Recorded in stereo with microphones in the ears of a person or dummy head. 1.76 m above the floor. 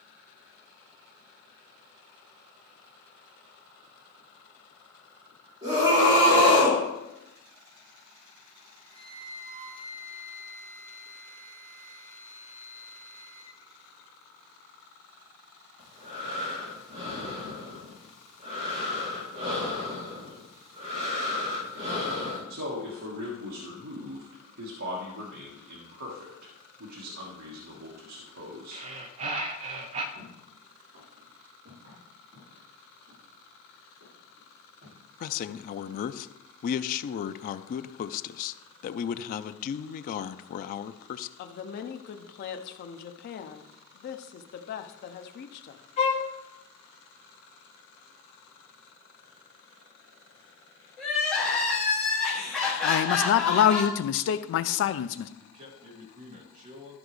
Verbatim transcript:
So, if a rib was removed, his body remained imperfect, which is unreasonable to suppose. Pressing our mirth, we assured our good hostess that we would have a due regard for our person. Of the many good plants from Japan, this is the best that has reached us. I must not allow you to mistake my silence, Mister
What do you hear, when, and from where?
5.6 s a scream: 20° right (ahead or behind), 4.5 m
8.9 s a flute: 60° right (ahead or behind), 4.5 m
15.8 s breathing: 25° right (ahead or behind), 3 m
22.5 s a man speaking: 65° right (ahead or behind), 1.4 m
28.7 s breathing: 30° right (ahead or behind), 0.6 m
30.1 s footsteps: 40° right (ahead or behind), 4 m; by 35.0 s 45° right (ahead or behind), 9 m
35.2 s a man speaking: 45° left (ahead or behind), 0.5 m
41.4 s a woman speaking: 55° left (ahead or behind), 0.9 m
46.0 s a violin: 35° left (ahead or behind), 1.2 m
51.0 s crying: 10° left (ahead or behind), 2.0 m
52.8 s a man speaking: 65° left (ahead or behind), 0.5 m
55.4 s a man speaking: 35° right (ahead or behind), 2 m